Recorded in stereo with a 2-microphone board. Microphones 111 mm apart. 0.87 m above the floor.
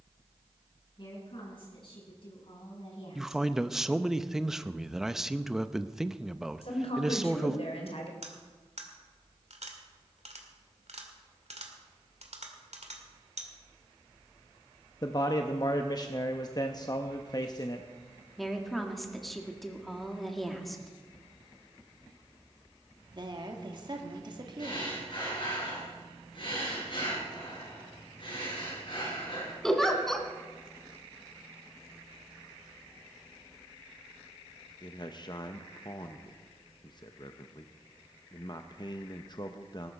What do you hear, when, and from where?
1.0 s a woman speaking: 45° left (ahead or behind), 7.5 m; by 3.5 s 60° left (ahead or behind), 6 m
3.1 s a man speaking: 5° right (ahead or behind), 0.6 m
6.6 s a woman speaking: 60° left (ahead or behind), 3 m
8.2 s cutlery clinking: 80° right, 2 m
15.0 s a man speaking: 35° left (ahead or behind), 0.8 m
18.4 s a woman speaking: centre (ahead or behind), 1.6 m
23.1 s a woman speaking: 45° right (ahead or behind), 2.0 m
24.6 s breathing: 45° left (ahead or behind), 7 m
29.6 s a giggle: 5° left (ahead or behind), 1.6 m
34.8 s a man speaking: 40° left (ahead or behind), 0.7 m